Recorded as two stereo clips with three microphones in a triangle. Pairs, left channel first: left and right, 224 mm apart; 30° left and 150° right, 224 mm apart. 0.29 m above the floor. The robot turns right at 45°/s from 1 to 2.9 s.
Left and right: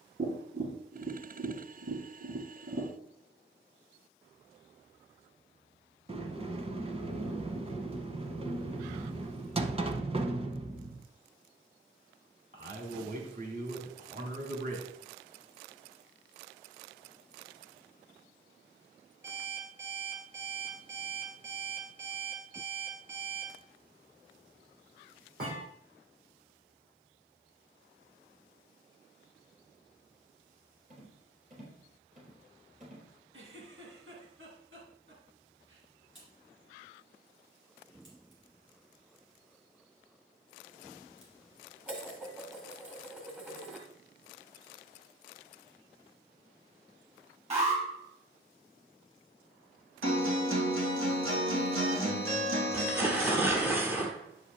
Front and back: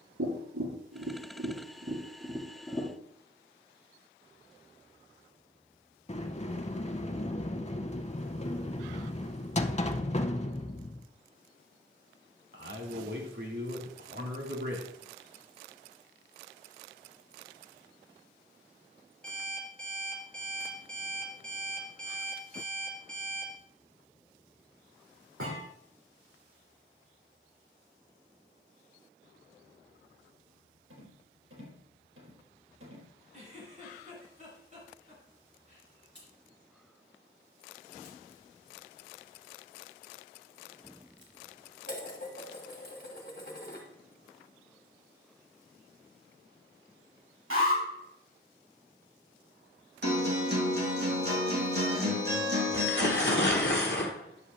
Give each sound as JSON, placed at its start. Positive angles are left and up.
{"t": 0.2, "sound": "tapping", "azimuth_deg": -145, "distance_m": 3.0}
{"t": 6.1, "sound": "a sliding door", "azimuth_deg": -30, "distance_m": 0.7}
{"t": 12.5, "sound": "a man speaking", "azimuth_deg": -140, "distance_m": 2.0}
{"t": 19.2, "sound": "an alarm clock", "azimuth_deg": -55, "distance_m": 2.5}
{"t": 25.4, "sound": "a thud", "azimuth_deg": -135, "distance_m": 5.0}
{"t": 30.9, "sound": "a rattle", "azimuth_deg": -145, "distance_m": 3.0}
{"t": 33.3, "sound": "a giggle", "azimuth_deg": -95, "distance_m": 2.5}
{"t": 36.1, "sound": "a crack", "azimuth_deg": -115, "distance_m": 3.0}
{"t": 41.9, "sound": "dishes clattering", "azimuth_deg": -5, "distance_m": 1.7}
{"t": 47.5, "sound": "an alarm", "azimuth_deg": -150, "distance_m": 4.0}
{"t": 50.0, "sound": "a guitar", "azimuth_deg": -110, "distance_m": 3.5}
{"t": 52.7, "sound": "tearing paper", "azimuth_deg": -10, "distance_m": 1.2}